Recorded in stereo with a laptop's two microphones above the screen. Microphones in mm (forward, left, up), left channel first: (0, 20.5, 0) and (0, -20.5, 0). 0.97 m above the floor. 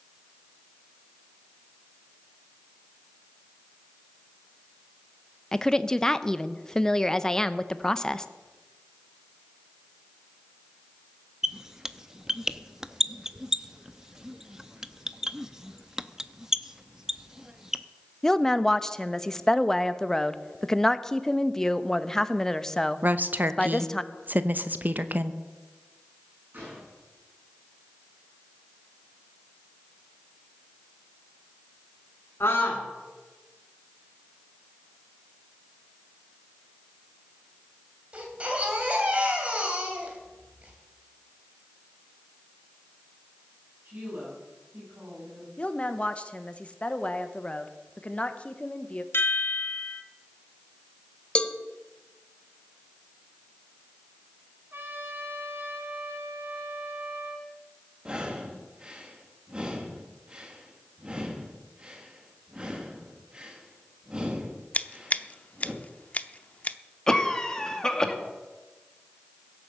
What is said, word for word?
I couldn't do that even, familiar as I am with the process. The old man watched him as he sped away up the road, but could not keep him in view more than half a minute or so. Roast turkey, by this time, said Missus Peterkin. Ah! Sheila, he called him. The old man watched him as he sped away up the road, but could not keep him in view.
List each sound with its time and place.
5.5 s a woman speaking: 15° left (ahead or behind), 0.5 m
11.4 s a squeak: 10° right (ahead or behind), 0.7 m
18.2 s a woman speaking: 15° left (ahead or behind), 0.9 m
23.0 s a woman speaking: 45° right (ahead or behind), 0.6 m
26.5 s a gunshot: 45° right (ahead or behind), 8.5 m
32.4 s a scream: 80° left, 1.7 m
38.1 s a baby crying: 30° right (ahead or behind), 2.5 m
43.9 s a woman speaking: 45° right (ahead or behind), 9 m
45.6 s a woman speaking: 30° left (ahead or behind), 0.9 m
49.1 s a chime: 70° left (ahead or behind), 1.2 m
51.4 s a cowbell: 25° left (ahead or behind), 0.7 m
54.7 s a trumpet: 60° right (ahead or behind), 3 m
58.0 s breathing: 25° right (ahead or behind), 1.4 m
64.7 s scissors: 35° left (ahead or behind), 0.6 m
67.1 s a cough: 15° left (ahead or behind), 2 m